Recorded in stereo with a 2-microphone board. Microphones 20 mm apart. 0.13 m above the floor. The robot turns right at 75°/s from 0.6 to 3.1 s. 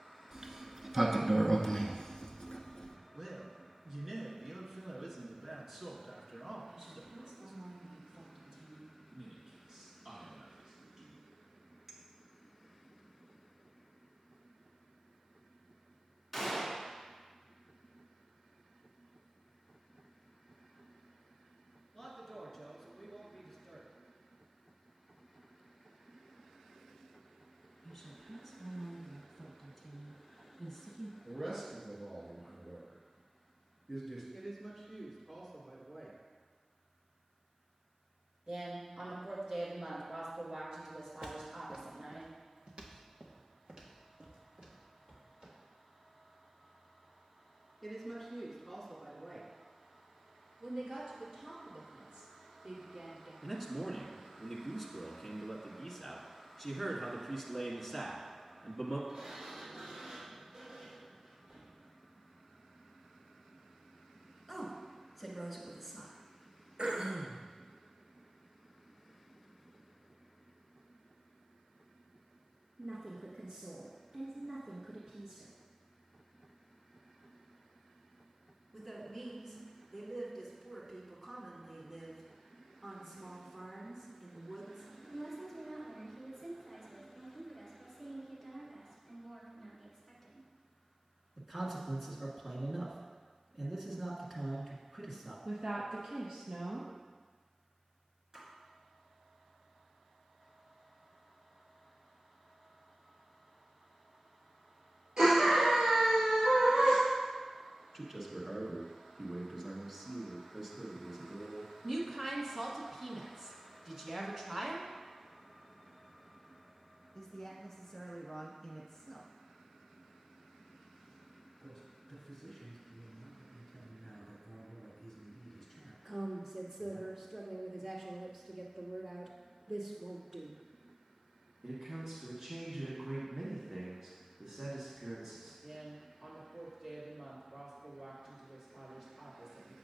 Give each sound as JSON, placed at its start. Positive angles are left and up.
{"t": 0.3, "sound": "a sliding door", "side_deg": -30, "distance_m": 0.6}
{"t": 3.1, "sound": "a man speaking", "side_deg": -15, "distance_m": 1.3}
{"t": 6.7, "sound": "a woman speaking", "side_deg": -30, "distance_m": 2.5}
{"t": 9.1, "sound": "a man speaking", "side_deg": -35, "distance_m": 1.9}
{"t": 11.9, "sound": "a clink", "side_deg": -20, "distance_m": 1.2}
{"t": 16.3, "sound": "a gunshot", "side_deg": 0, "distance_m": 1.4}
{"t": 21.9, "sound": "a man speaking", "side_deg": 10, "distance_m": 1.6}
{"t": 27.8, "sound": "a woman speaking", "side_deg": 5, "distance_m": 1.2}
{"t": 31.2, "sound": "a man speaking", "side_deg": -5, "distance_m": 2.0}
{"t": 34.3, "sound": "a woman speaking", "side_deg": -15, "distance_m": 1.6}
{"t": 38.5, "sound": "a woman speaking", "side_deg": -45, "distance_m": 2.0}
{"t": 41.2, "sound": "footsteps", "side_deg": -60, "distance_m": 1.1}
{"t": 47.8, "sound": "a woman speaking", "side_deg": 0, "distance_m": 1.7}
{"t": 50.6, "sound": "a woman speaking", "side_deg": -55, "distance_m": 2.0}
{"t": 53.4, "sound": "a man speaking", "side_deg": 0, "distance_m": 1.1}
{"t": 59.1, "sound": "a sliding door", "side_deg": -40, "distance_m": 2.5}
{"t": 64.5, "sound": "a woman speaking", "side_deg": -5, "distance_m": 1.3}
{"t": 66.8, "sound": "throat clearing", "side_deg": -60, "distance_m": 1.0}
{"t": 72.8, "sound": "a woman speaking", "side_deg": -35, "distance_m": 1.4}
{"t": 78.7, "sound": "a woman speaking", "side_deg": -5, "distance_m": 1.5}
{"t": 85.0, "sound": "a woman speaking", "side_deg": 5, "distance_m": 1.7}
{"t": 91.4, "sound": "a man speaking", "side_deg": -15, "distance_m": 1.6}
{"t": 95.5, "sound": "a woman speaking", "side_deg": -60, "distance_m": 2.5}
{"t": 98.3, "sound": "a splash", "side_deg": -30, "distance_m": 2.0}
{"t": 105.2, "sound": "a scream", "side_deg": -40, "distance_m": 2.0}
{"t": 107.9, "sound": "a man speaking", "side_deg": -15, "distance_m": 1.1}
{"t": 111.8, "sound": "a woman speaking", "side_deg": -20, "distance_m": 1.1}
{"t": 117.2, "sound": "a man speaking", "side_deg": 15, "distance_m": 1.3}
{"t": 121.6, "sound": "a man speaking", "side_deg": 25, "distance_m": 1.7}
{"t": 126.0, "sound": "a woman speaking", "side_deg": -25, "distance_m": 1.3}
{"t": 131.6, "sound": "a man speaking", "side_deg": -25, "distance_m": 1.4}
{"t": 135.6, "sound": "a woman speaking", "side_deg": -20, "distance_m": 1.4}